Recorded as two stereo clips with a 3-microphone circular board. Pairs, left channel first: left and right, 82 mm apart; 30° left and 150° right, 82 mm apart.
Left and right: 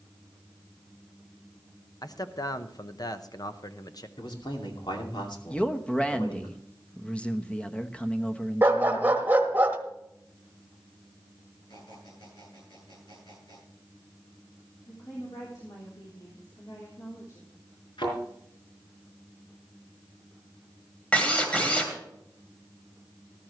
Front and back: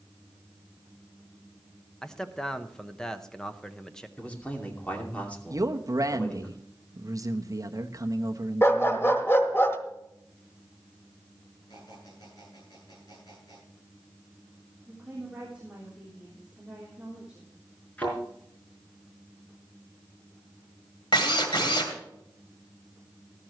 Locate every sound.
2.0 s a man speaking: 110° left, 0.9 m
4.2 s a man speaking: 100° left, 2.5 m
5.5 s a man speaking: 165° left, 1.0 m
8.6 s a dog barking: 30° right, 1.5 m
11.7 s a squeak: 65° left, 9 m
14.9 s a woman speaking: 130° left, 3.5 m
18.0 s a thud: 100° left, 5 m
21.1 s a drill: 15° left, 2.5 m